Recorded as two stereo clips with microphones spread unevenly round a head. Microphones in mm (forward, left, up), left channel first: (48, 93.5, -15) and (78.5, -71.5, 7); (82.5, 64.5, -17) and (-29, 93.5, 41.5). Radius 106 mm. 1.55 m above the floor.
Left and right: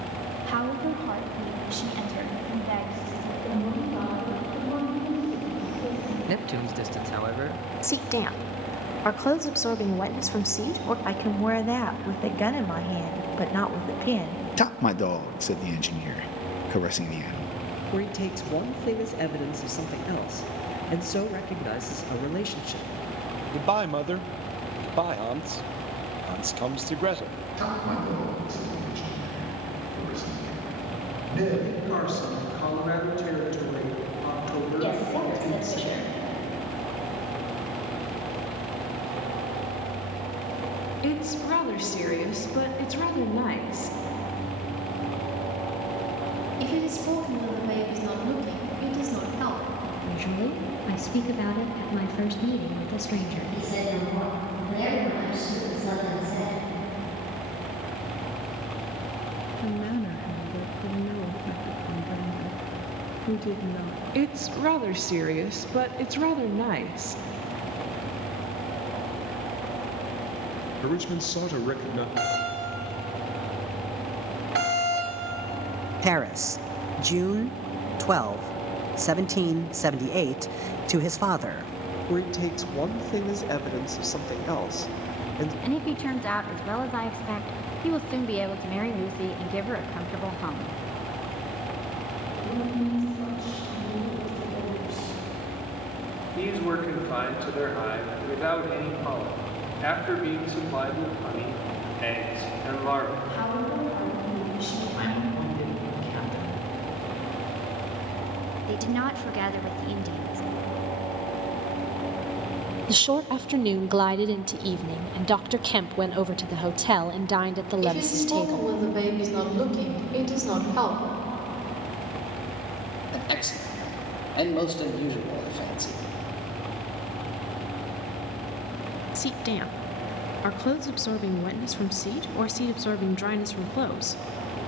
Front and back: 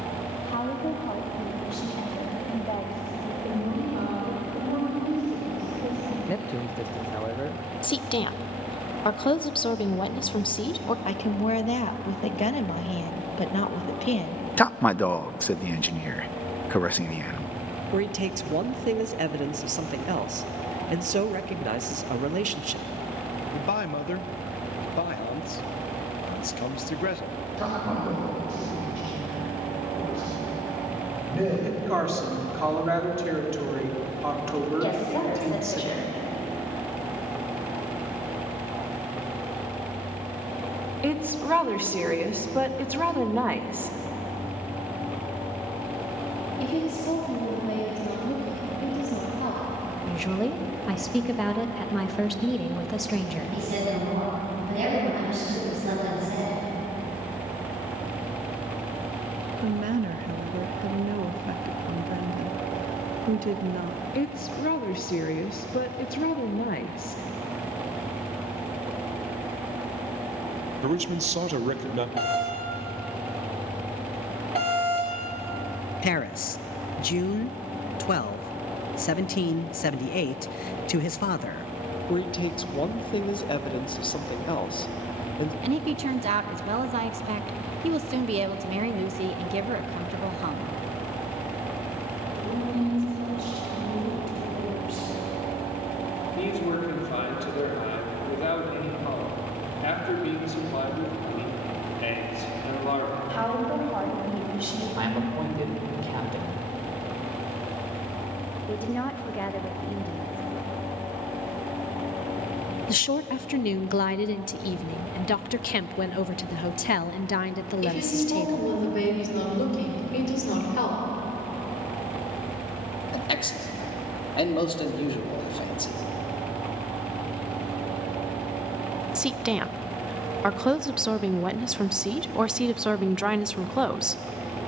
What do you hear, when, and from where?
0.5 s a woman speaking: 90° right, 2.5 m
3.4 s a woman speaking: straight behind, 5.5 m
6.3 s a man speaking: 90° right, 1.0 m
7.8 s a woman speaking: 25° left, 1.3 m
11.1 s a woman speaking: 20° left, 1.6 m
14.6 s a man speaking: 55° left, 0.6 m
17.9 s a man speaking: 155° left, 1.0 m
23.5 s a man speaking: 30° right, 0.8 m
27.6 s a man speaking: 115° right, 8 m
31.6 s a woman speaking: 95° left, 5 m
34.8 s a woman speaking: 45° left, 7.5 m
41.0 s a woman speaking: 95° left, 2.5 m
46.6 s a woman speaking: 80° right, 3 m
50.1 s a woman speaking: 75° left, 2 m
53.5 s a woman speaking: 170° left, 9 m
59.6 s a woman speaking: 150° left, 0.8 m
64.2 s a woman speaking: 65° right, 0.8 m
70.8 s a man speaking: 145° left, 1.3 m
72.2 s a doorbell: 125° right, 2.5 m
76.0 s a man speaking: 15° right, 0.5 m
82.1 s a man speaking: 30° left, 1.4 m
85.6 s a woman speaking: 175° right, 0.7 m
92.3 s a woman speaking: 175° left, 8 m
96.4 s a man speaking: 15° left, 3.5 m
103.3 s a woman speaking: 95° left, 7.5 m
105.0 s a man speaking: 120° left, 5.5 m
108.7 s a woman speaking: 90° right, 0.8 m
112.9 s a woman speaking: 20° right, 0.6 m
117.8 s a woman speaking: 15° right, 5.5 m
123.1 s a man speaking: 40° left, 2.5 m
129.2 s a woman speaking: 80° left, 0.7 m